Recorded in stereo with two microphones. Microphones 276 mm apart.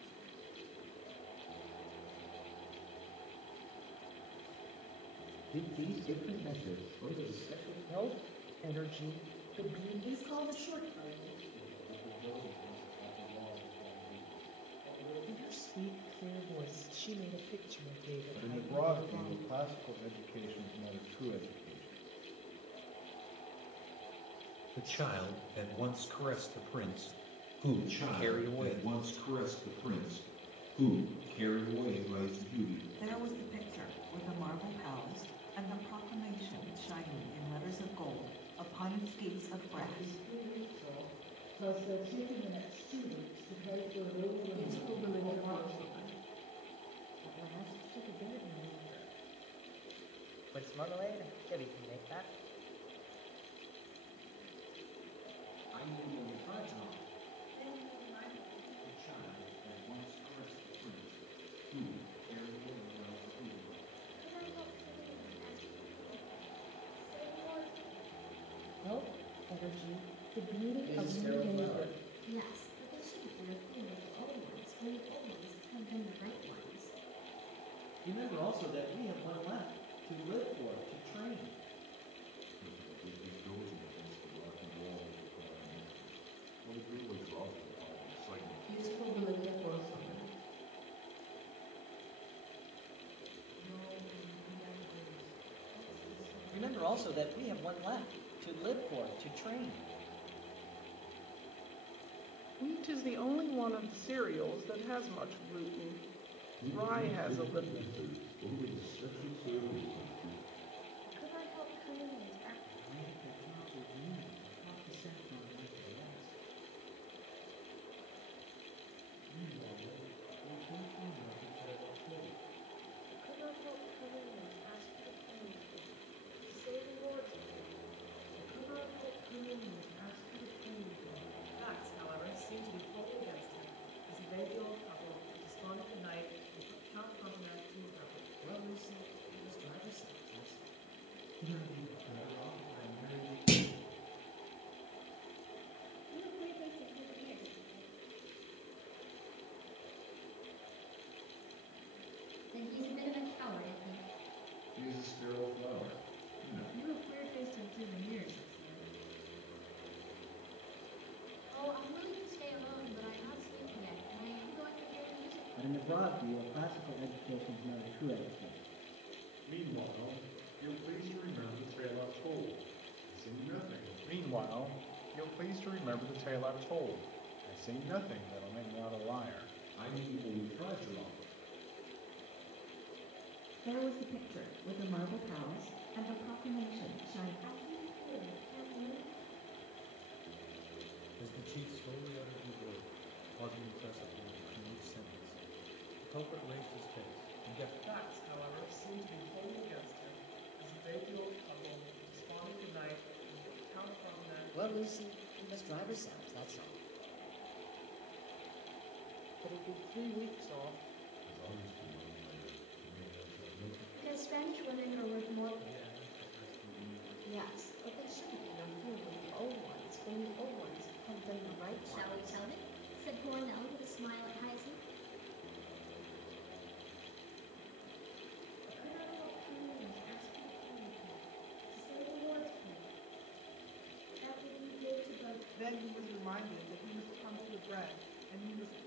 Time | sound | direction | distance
5.5 | a man speaking | 25° left (ahead or behind) | 1.1 m
7.9 | a woman speaking | 5° right (ahead or behind) | 1.0 m
10.0 | a woman speaking | 20° right (ahead or behind) | 4 m
11.5 | a man speaking | 55° right (ahead or behind) | 7 m
15.3 | a woman speaking | 25° right (ahead or behind) | 1.0 m
18.4 | a man speaking | 30° right (ahead or behind) | 1.2 m
24.8 | a man speaking | 25° left (ahead or behind) | 1.2 m
27.8 | a man speaking | 25° left (ahead or behind) | 6 m
33.0 | a woman speaking | 5° left (ahead or behind) | 2.5 m
39.8 | a woman speaking | 30° right (ahead or behind) | 3 m
44.5 | a woman speaking | 5° left (ahead or behind) | 4 m
47.2 | a woman speaking | 25° right (ahead or behind) | 1.5 m
50.5 | a man speaking | 10° left (ahead or behind) | 1.0 m
55.7 | a man speaking | 50° right (ahead or behind) | 4 m
57.5 | a woman speaking | 60° right (ahead or behind) | 5 m
58.8 | a man speaking | 20° left (ahead or behind) | 6 m
64.1 | a woman speaking | 5° left (ahead or behind) | 7.5 m
68.8 | a woman speaking | 15° right (ahead or behind) | 1.5 m
70.8 | a man speaking | 40° right (ahead or behind) | 4 m
72.3 | a woman speaking | 35° left (ahead or behind) | 2.5 m
78.0 | a man speaking | 25° right (ahead or behind) | 2.5 m
82.6 | a man speaking | 10° right (ahead or behind) | 2 m
88.7 | a woman speaking | 35° right (ahead or behind) | 1.8 m
93.6 | a woman speaking | 10° right (ahead or behind) | 2.5 m
96.5 | a man speaking | 20° right (ahead or behind) | 1.3 m
102.6 | a woman speaking | 5° right (ahead or behind) | 1.0 m
106.6 | a man speaking | 25° right (ahead or behind) | 3.5 m
111.1 | a woman speaking | 15° right (ahead or behind) | 2.5 m
112.7 | a man speaking | 30° right (ahead or behind) | 4 m
119.3 | a man speaking | 70° right (ahead or behind) | 5.5 m
123.1 | a woman speaking | 20° right (ahead or behind) | 1.5 m
128.4 | a woman speaking | 30° left (ahead or behind) | 2.5 m
131.6 | a woman speaking | 25° left (ahead or behind) | 3 m
138.4 | a man speaking | 30° left (ahead or behind) | 2.5 m
141.4 | a man speaking | 70° right (ahead or behind) | 5.5 m
143.5 | a clunk | 20° left (ahead or behind) | 1.0 m
146.1 | a woman speaking | 5° left (ahead or behind) | 5 m
152.5 | a woman speaking | 35° right (ahead or behind) | 6 m
154.8 | a man speaking | 70° right (ahead or behind) | 6 m
156.7 | a woman speaking | 40° left (ahead or behind) | 1.9 m
161.5 | a woman speaking | 65° right (ahead or behind) | 3.5 m
165.6 | a man speaking | 50° right (ahead or behind) | 1.5 m
169.5 | a man speaking | 60° right (ahead or behind) | 4.5 m
174.1 | a man speaking | 5° right (ahead or behind) | 1.1 m
179.8 | a man speaking | 50° right (ahead or behind) | 3.5 m
183.7 | a woman speaking | 5° left (ahead or behind) | 2.5 m
187.4 | a woman speaking | 65° right (ahead or behind) | 6.5 m
191.2 | a man speaking | 20° left (ahead or behind) | 1.0 m
197.9 | a woman speaking | 40° right (ahead or behind) | 1.9 m
204.5 | a man speaking | 25° left (ahead or behind) | 0.9 m
209.4 | a woman speaking | 20° right (ahead or behind) | 0.9 m
211.3 | a man speaking | 20° left (ahead or behind) | 1.9 m
213.9 | a woman speaking | 45° right (ahead or behind) | 3 m
215.6 | a man speaking | 25° left (ahead or behind) | 4 m
217.2 | a woman speaking | 10° left (ahead or behind) | 1.2 m
221.8 | a woman speaking | 45° right (ahead or behind) | 1.9 m
228.7 | a woman speaking | 35° right (ahead or behind) | 5 m
235.6 | a woman speaking | 30° right (ahead or behind) | 1.8 m